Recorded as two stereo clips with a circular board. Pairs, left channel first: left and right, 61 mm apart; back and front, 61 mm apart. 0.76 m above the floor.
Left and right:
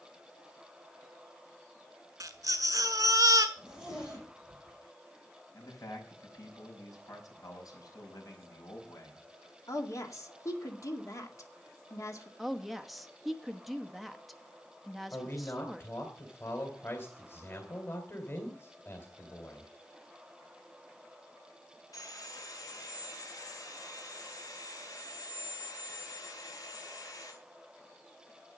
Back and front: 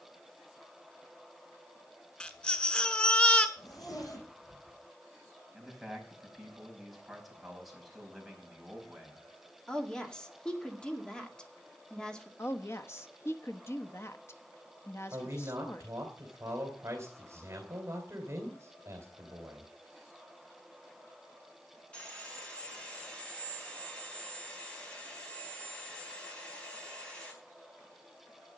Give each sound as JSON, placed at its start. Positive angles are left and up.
{"t": 2.2, "sound": "a baby crying", "azimuth_deg": -110, "distance_m": 1.6}
{"t": 3.6, "sound": "a zipper", "azimuth_deg": -165, "distance_m": 7.5}
{"t": 5.5, "sound": "a man speaking", "azimuth_deg": 90, "distance_m": 5.0}
{"t": 9.7, "sound": "a woman speaking", "azimuth_deg": 105, "distance_m": 2.0}
{"t": 12.4, "sound": "a woman speaking", "azimuth_deg": -175, "distance_m": 1.1}
{"t": 15.1, "sound": "a man speaking", "azimuth_deg": 45, "distance_m": 2.5}
{"t": 21.9, "sound": "sawing", "azimuth_deg": 110, "distance_m": 4.0}